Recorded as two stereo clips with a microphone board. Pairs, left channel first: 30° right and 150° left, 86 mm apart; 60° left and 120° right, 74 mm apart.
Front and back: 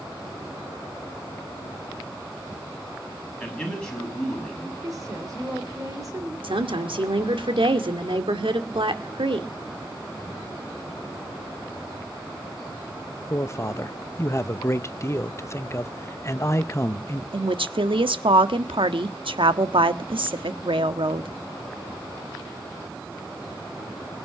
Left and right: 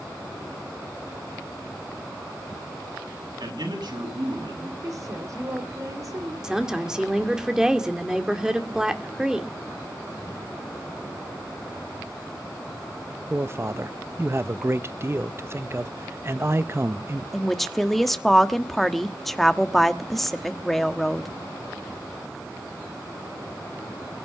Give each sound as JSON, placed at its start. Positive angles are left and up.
{"t": 3.4, "sound": "a man speaking", "azimuth_deg": -110, "distance_m": 7.5}
{"t": 4.8, "sound": "a woman speaking", "azimuth_deg": -160, "distance_m": 3.5}
{"t": 6.4, "sound": "a woman speaking", "azimuth_deg": 160, "distance_m": 2.0}
{"t": 13.3, "sound": "a man speaking", "azimuth_deg": -75, "distance_m": 0.8}
{"t": 17.3, "sound": "a woman speaking", "azimuth_deg": 145, "distance_m": 1.4}